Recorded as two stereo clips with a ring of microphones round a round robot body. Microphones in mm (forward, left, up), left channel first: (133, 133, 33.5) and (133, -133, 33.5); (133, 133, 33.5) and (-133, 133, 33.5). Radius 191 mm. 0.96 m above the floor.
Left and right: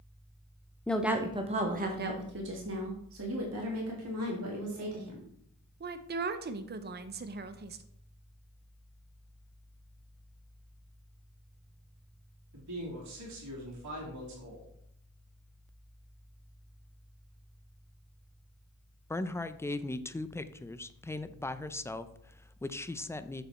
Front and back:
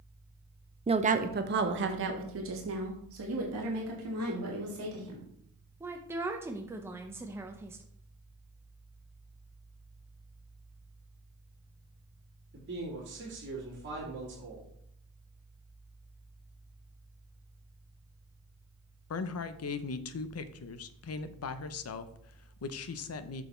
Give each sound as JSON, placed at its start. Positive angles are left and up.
{"t": 0.9, "sound": "a woman speaking", "azimuth_deg": 165, "distance_m": 0.6}
{"t": 5.8, "sound": "a woman speaking", "azimuth_deg": -105, "distance_m": 0.6}
{"t": 12.5, "sound": "a man speaking", "azimuth_deg": -120, "distance_m": 2.5}
{"t": 19.1, "sound": "a woman speaking", "azimuth_deg": 10, "distance_m": 0.7}